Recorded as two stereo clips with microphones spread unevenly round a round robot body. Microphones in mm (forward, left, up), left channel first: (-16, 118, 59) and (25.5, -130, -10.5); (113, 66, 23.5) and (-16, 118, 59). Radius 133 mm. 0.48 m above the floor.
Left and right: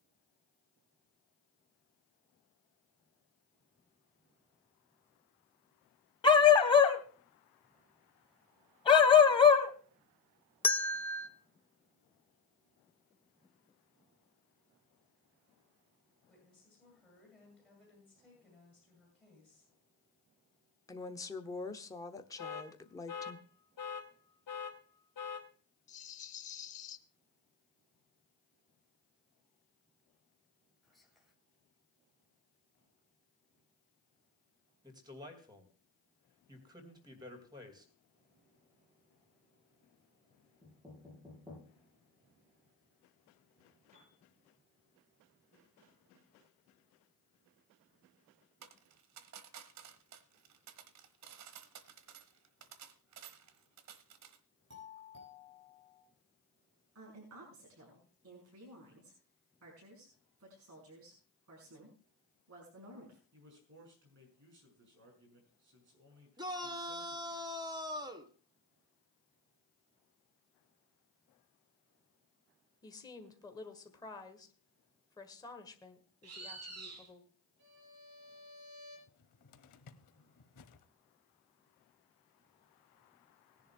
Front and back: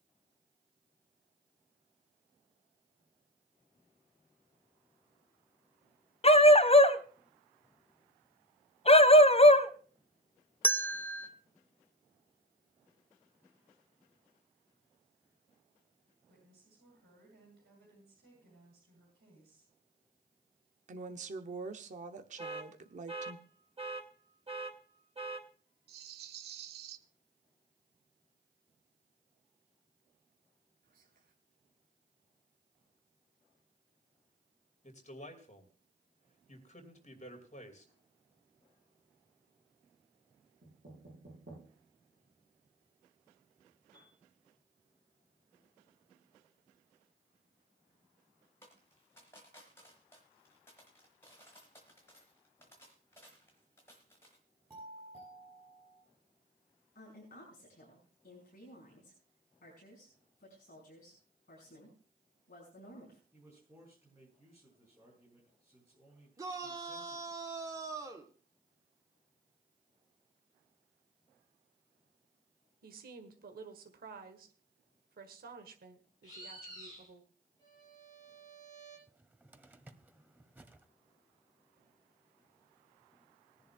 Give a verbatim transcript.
And when Sir Bors saw that child, it liked him. It's delightful. You couldn't be better placed. On an opposite hill, in three lines, archers, foot soldiers, horsemen, was the Normand. He was forced to make use of this argument since only... Goal! He seemed but little surprised, for astonishment is the attribute of a...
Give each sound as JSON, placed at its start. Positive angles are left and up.
{"t": 6.2, "sound": "a dog barking", "azimuth_deg": 25, "distance_m": 1.1}
{"t": 10.6, "sound": "a bell", "azimuth_deg": -5, "distance_m": 0.7}
{"t": 16.3, "sound": "a woman speaking", "azimuth_deg": -165, "distance_m": 8.5}
{"t": 20.9, "sound": "a woman speaking", "azimuth_deg": -170, "distance_m": 1.1}
{"t": 22.4, "sound": "an alarm", "azimuth_deg": 105, "distance_m": 2.5}
{"t": 25.9, "sound": "a rattle", "azimuth_deg": 165, "distance_m": 0.7}
{"t": 30.8, "sound": "whispering", "azimuth_deg": -165, "distance_m": 2.0}
{"t": 34.8, "sound": "a man speaking", "azimuth_deg": -15, "distance_m": 2.5}
{"t": 40.6, "sound": "knocking", "azimuth_deg": -155, "distance_m": 8.5}
{"t": 43.9, "sound": "a piano", "azimuth_deg": -145, "distance_m": 5.5}
{"t": 48.6, "sound": "a dropped coin", "azimuth_deg": -100, "distance_m": 1.0}
{"t": 54.7, "sound": "a doorbell", "azimuth_deg": -120, "distance_m": 6.5}
{"t": 57.0, "sound": "a woman speaking", "azimuth_deg": -55, "distance_m": 5.5}
{"t": 63.3, "sound": "a man speaking", "azimuth_deg": -120, "distance_m": 5.5}
{"t": 66.4, "sound": "a shout", "azimuth_deg": -125, "distance_m": 1.4}
{"t": 72.8, "sound": "a woman speaking", "azimuth_deg": 180, "distance_m": 1.7}
{"t": 76.2, "sound": "a bird", "azimuth_deg": -85, "distance_m": 3.5}
{"t": 77.6, "sound": "a violin", "azimuth_deg": -100, "distance_m": 8.5}
{"t": 79.1, "sound": "a cupboard door", "azimuth_deg": 75, "distance_m": 1.3}